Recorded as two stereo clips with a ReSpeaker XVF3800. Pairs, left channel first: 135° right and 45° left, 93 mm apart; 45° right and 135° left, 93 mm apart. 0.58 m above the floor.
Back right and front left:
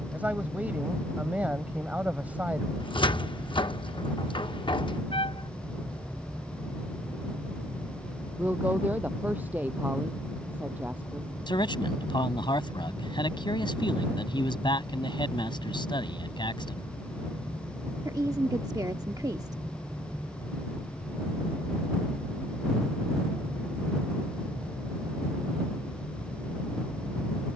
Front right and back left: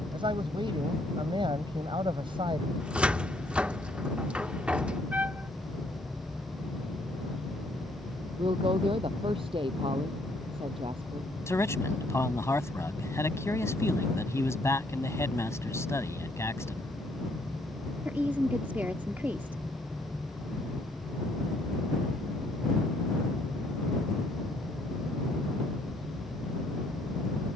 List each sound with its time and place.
0.1 s a man speaking: 120° left
2.8 s a cupboard door: 150° right
5.1 s a trumpet: 150° right
8.4 s a woman speaking: 120° left
11.5 s a man speaking: 105° right
18.1 s a woman speaking: 70° left